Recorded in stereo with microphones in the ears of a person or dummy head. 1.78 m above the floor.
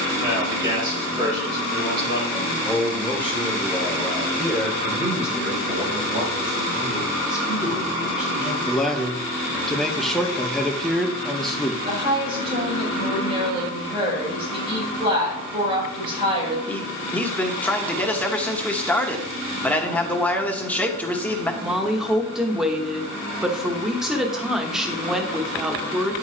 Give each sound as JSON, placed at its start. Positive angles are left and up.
{"t": 0.2, "sound": "a man speaking", "side_deg": -15, "distance_m": 4.0}
{"t": 2.3, "sound": "a man speaking", "side_deg": -10, "distance_m": 4.0}
{"t": 4.8, "sound": "a man speaking", "side_deg": -5, "distance_m": 3.5}
{"t": 8.7, "sound": "a man speaking", "side_deg": 5, "distance_m": 1.0}
{"t": 11.8, "sound": "a woman speaking", "side_deg": -30, "distance_m": 3.5}
{"t": 16.7, "sound": "a man speaking", "side_deg": 10, "distance_m": 1.1}
{"t": 21.6, "sound": "a woman speaking", "side_deg": -5, "distance_m": 1.0}